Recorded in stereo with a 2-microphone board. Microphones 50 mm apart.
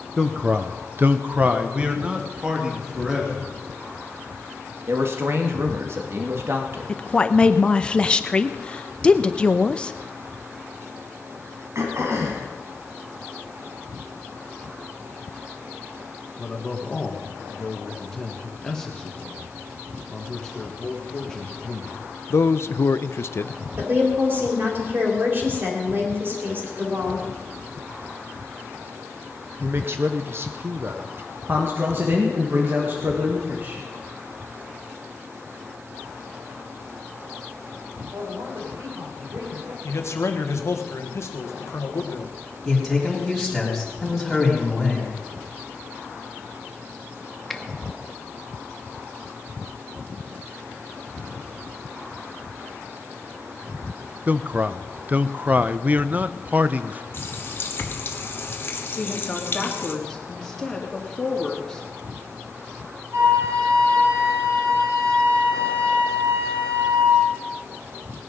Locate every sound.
0.2 s a man speaking: 10° right (ahead or behind), 1.0 m; by 3.5 s 15° right (ahead or behind), 4 m
4.9 s a man speaking: 55° right (ahead or behind), 1.8 m
6.9 s a woman speaking: 20° left (ahead or behind), 0.7 m
11.8 s throat clearing: 70° right (ahead or behind), 3 m
16.4 s a man speaking: 15° left (ahead or behind), 1.6 m
22.3 s a man speaking: 60° left (ahead or behind), 0.6 m
23.8 s a woman speaking: 45° right (ahead or behind), 4 m
29.6 s a man speaking: 50° right (ahead or behind), 0.8 m
31.5 s a man speaking: 45° right (ahead or behind), 1.8 m
38.1 s a man speaking: 75° right (ahead or behind), 5 m
39.8 s a man speaking: 65° left (ahead or behind), 1.5 m
42.6 s a man speaking: 10° right (ahead or behind), 3.5 m
47.5 s a finger snap: 5° left (ahead or behind), 0.9 m
54.3 s a man speaking: 35° right (ahead or behind), 0.5 m
57.1 s a running tap: 50° left (ahead or behind), 1.2 m
59.0 s a woman speaking: 10° left (ahead or behind), 3 m
63.1 s a flute: 80° right, 6 m